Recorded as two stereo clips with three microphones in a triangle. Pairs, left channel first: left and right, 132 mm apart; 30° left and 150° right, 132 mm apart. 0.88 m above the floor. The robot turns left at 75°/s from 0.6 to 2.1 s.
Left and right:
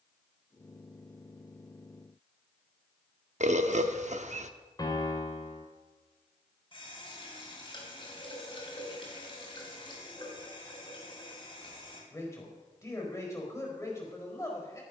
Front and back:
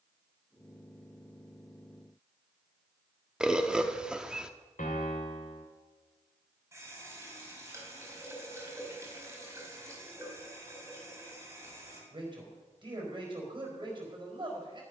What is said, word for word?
Rachel, dear Rachel, good Rachel, for the love of heaven.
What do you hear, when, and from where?
3.4 s a bird: 65° right, 0.8 m
4.8 s a piano: 30° left, 2 m
6.7 s a running tap: 140° left, 3.5 m
12.1 s a man speaking: 160° left, 4 m